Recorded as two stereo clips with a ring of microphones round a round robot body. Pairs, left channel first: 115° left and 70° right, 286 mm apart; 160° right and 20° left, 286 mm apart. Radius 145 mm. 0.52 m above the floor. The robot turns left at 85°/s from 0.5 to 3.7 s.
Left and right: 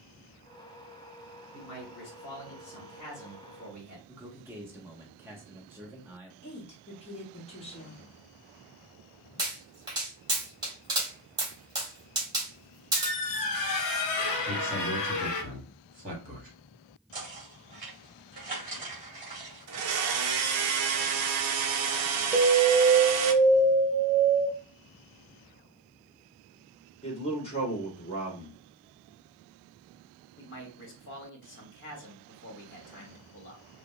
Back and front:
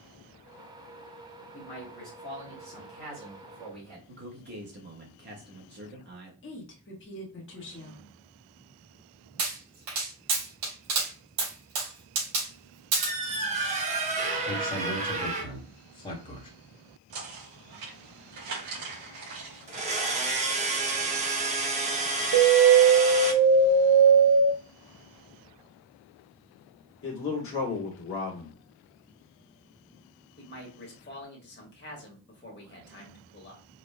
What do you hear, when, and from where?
1.5 s a man speaking: 175° left, 2.5 m; by 4.0 s 10° right, 2.5 m
4.1 s a man speaking: 10° left, 1.0 m
6.4 s a woman speaking: 175° left, 1.2 m
9.4 s a pop: 10° left, 2.5 m
12.9 s a squeak: 90° left, 0.8 m
14.4 s a man speaking: 100° right, 1.4 m
17.1 s knocking: 5° right, 2 m
19.7 s a blender: 40° right, 0.8 m
22.3 s an alarm: 10° left, 1.0 m
27.0 s a man speaking: 175° left, 1.6 m
30.4 s a man speaking: 155° left, 1.5 m